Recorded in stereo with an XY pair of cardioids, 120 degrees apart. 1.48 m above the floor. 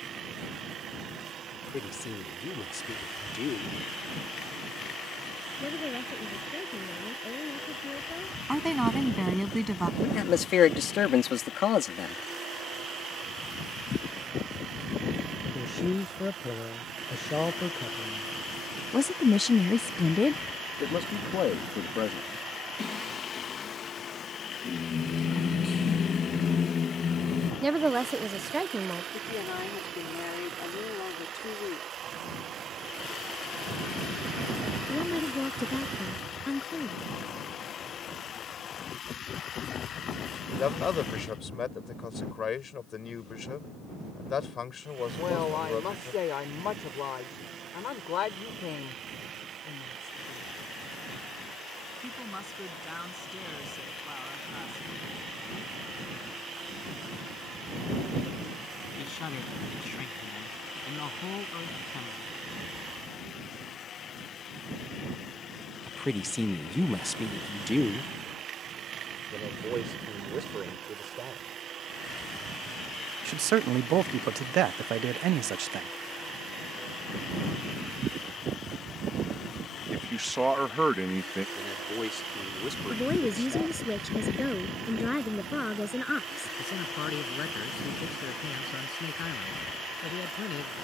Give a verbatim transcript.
Pretty soon you will speak too. Are they not invariably developed? Atmospheric disturbance was the cause of them. Their shoes for a pillow, a shawl for covering. Wasn't the missionary splendid? It must be clay for the present. Nevertheless, it was a striking moment. Vicky and I have been married a little over two weeks. One might have walked about them, unclean. Eleven other bishops met at the consecration of the new bishop, and that function was... Well, I must bishop. say I'm much obliged, and I'm glad you came. People must go downstairs, said Clara, passing. He shuddered and shrank from them, and the whole earth trembled. A pretty scene you must be if you do. Then a voice came whispering through the static. Should certainly both be put to death if I did any such thing. If you saw or heard anything... Then a voice came whispering. The boy was using the switch as a goad and driving the frog as an ox. It's in a party of wreckers who pitched their camps on Snake Island, but he had plenty of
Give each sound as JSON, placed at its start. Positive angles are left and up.
{"t": 1.5, "sound": "a woman speaking", "azimuth_deg": 30}
{"t": 5.6, "sound": "a woman speaking", "azimuth_deg": 25}
{"t": 8.5, "sound": "a woman speaking", "azimuth_deg": 0}
{"t": 10.0, "sound": "a man speaking", "azimuth_deg": 55}
{"t": 15.4, "sound": "a man speaking", "azimuth_deg": 20}
{"t": 18.9, "sound": "a woman speaking", "azimuth_deg": 25}
{"t": 20.8, "sound": "a man speaking", "azimuth_deg": 60}
{"t": 22.8, "sound": "singing", "azimuth_deg": 40}
{"t": 27.6, "sound": "a woman speaking", "azimuth_deg": -20}
{"t": 29.1, "sound": "a woman speaking", "azimuth_deg": 55}
{"t": 34.9, "sound": "a woman speaking", "azimuth_deg": 20}
{"t": 40.5, "sound": "a man speaking", "azimuth_deg": 40}
{"t": 45.2, "sound": "a woman speaking", "azimuth_deg": 60}
{"t": 52.0, "sound": "a woman speaking", "azimuth_deg": 5}
{"t": 59.0, "sound": "a man speaking", "azimuth_deg": 50}
{"t": 65.9, "sound": "a woman speaking", "azimuth_deg": 10}
{"t": 69.3, "sound": "a man speaking", "azimuth_deg": -40}
{"t": 73.2, "sound": "a man speaking", "azimuth_deg": -65}
{"t": 79.9, "sound": "a man speaking", "azimuth_deg": -10}
{"t": 81.5, "sound": "a man speaking", "azimuth_deg": 15}
{"t": 82.9, "sound": "a woman speaking", "azimuth_deg": 10}
{"t": 86.6, "sound": "a man speaking", "azimuth_deg": 55}